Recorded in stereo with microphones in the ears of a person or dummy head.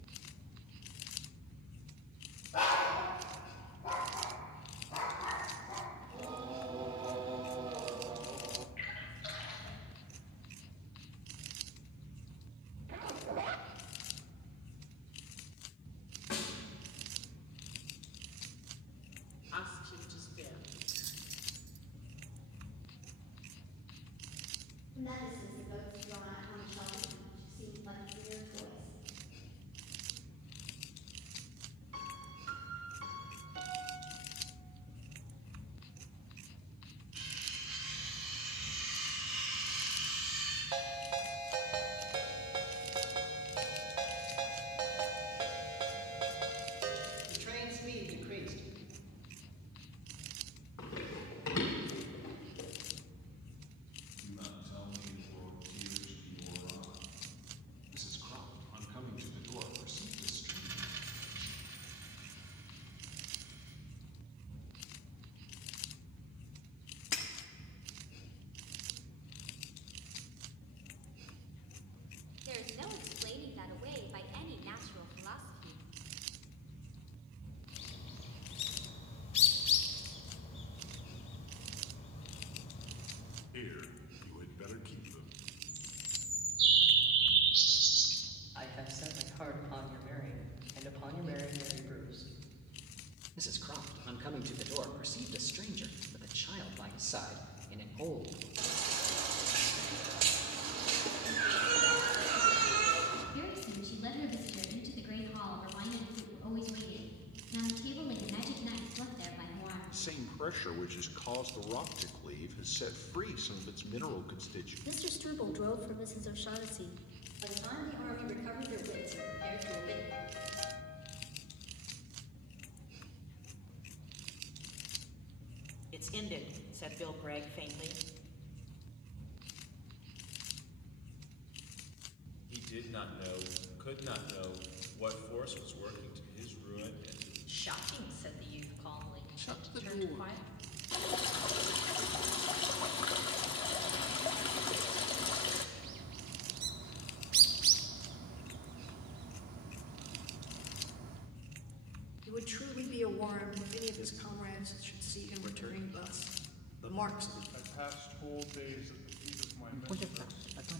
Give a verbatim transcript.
Medicines the goats drawn at Honeysuckle Beach seemed like a weird choice. The train speed increased. There's no explaining that away by any natural philosophy. Here, you had better keep them. I have set my heart upon your marrying, and upon your marrying Mary Bruce. Missus Croft, on coming to the door, perceived a stranger with a child by his side in an old led her visitor into the great hall where wine and fruit were always waiting, and on the table lay the magic knife left there by Moran. The same pressure which has caused the rock to cleave has set free some of its mineral constituents. Mister Struble drove for Missus O'Shaughnessy. By the time the army recovered their wits and prepared to obey, "It's ended," said Bill Gregg faintly. He did not know, could not know, what force was working to his ruin and to... Shocking, said the youth calmly. Shut the door. Turned quiet. It would truly be a warrant if any of his comrades should see him returning thus. The marks of the... I passed whole days at the feet of my mistress.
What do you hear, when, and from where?
2.5 s a dog barking: 40° left (ahead or behind), 4 m; by 5.9 s 25° left (ahead or behind), 5 m
6.0 s singing: 30° right (ahead or behind), 0.7 m
8.8 s a splash: 45° left (ahead or behind), 4.5 m
12.9 s a zipper: 35° right (ahead or behind), 0.6 m
16.3 s a snare drum: 65° left (ahead or behind), 2.5 m
19.5 s a woman speaking: 50° left (ahead or behind), 2 m
20.9 s a bell: 75° right (ahead or behind), 0.8 m
24.9 s a woman speaking: 25° left (ahead or behind), 6 m
31.9 s a piano: 70° right (ahead or behind), 1.3 m
37.1 s cutlery clinking: 5° right (ahead or behind), 4 m
40.7 s a ringtone: 20° right (ahead or behind), 1.0 m
47.3 s a man speaking: 45° right (ahead or behind), 4 m
50.8 s running footsteps: 70° left (ahead or behind), 5 m; by 52.7 s 65° left (ahead or behind), 4.5 m
54.2 s a man speaking: 65° left (ahead or behind), 6 m
57.9 s a man speaking: 15° right (ahead or behind), 2.5 m
60.5 s a dropped coin: 15° right (ahead or behind), 1.4 m
67.1 s breaking glass: 50° left (ahead or behind), 1.6 m
72.5 s a woman speaking: 70° right (ahead or behind), 1.4 m
77.7 s a bird: 40° left (ahead or behind), 3.5 m
83.5 s a man speaking: 75° left (ahead or behind), 1.3 m
85.7 s a bird: 20° right (ahead or behind), 1.6 m
88.5 s a man speaking: centre (ahead or behind), 3 m
93.4 s a man speaking: 15° right (ahead or behind), 1.2 m
98.6 s a baby crying: 50° right (ahead or behind), 2 m
103.3 s a woman speaking: 50° left (ahead or behind), 2.5 m
109.9 s a man speaking: 35° left (ahead or behind), 0.7 m
114.8 s a woman speaking: 65° left (ahead or behind), 1.1 m
117.4 s a woman speaking: 40° right (ahead or behind), 4 m
118.9 s a piano: 55° left (ahead or behind), 1.3 m
125.9 s a man speaking: 10° left (ahead or behind), 1.4 m
132.5 s a man speaking: 65° left (ahead or behind), 1.6 m
137.5 s a woman speaking: 60° left (ahead or behind), 2 m
139.4 s a woman speaking: 55° left (ahead or behind), 0.8 m
140.9 s dripping: 25° left (ahead or behind), 0.6 m
145.8 s a bird: 45° right (ahead or behind), 0.5 m
152.3 s a man speaking: 40° left (ahead or behind), 1.2 m
157.5 s a man speaking: 30° left (ahead or behind), 1.3 m
159.7 s a man speaking: 15° right (ahead or behind), 0.5 m